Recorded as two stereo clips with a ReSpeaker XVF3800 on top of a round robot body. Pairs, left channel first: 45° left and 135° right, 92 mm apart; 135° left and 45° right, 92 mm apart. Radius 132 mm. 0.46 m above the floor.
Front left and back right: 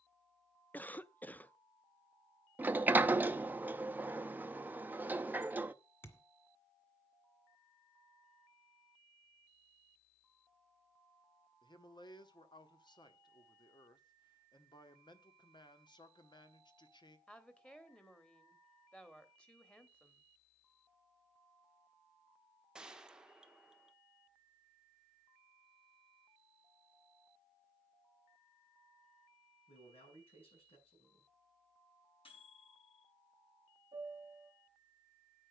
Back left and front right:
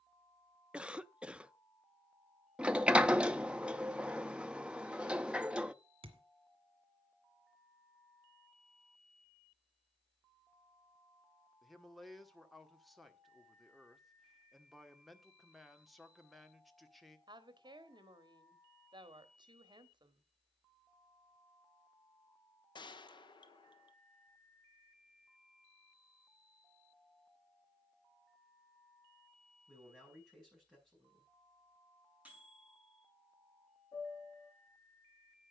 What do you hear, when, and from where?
0.7 s a cough: 10° left, 0.8 m
2.6 s a sliding door: 105° right, 0.9 m
6.0 s a thud: 20° right, 1.8 m
11.6 s a man speaking: 45° left, 1.8 m
17.3 s a woman speaking: 35° right, 2 m
22.8 s a gunshot: 145° left, 1.3 m
29.7 s a man speaking: 50° left, 7.5 m
32.2 s a microwave: 30° left, 6 m
33.9 s a piano: 175° left, 4 m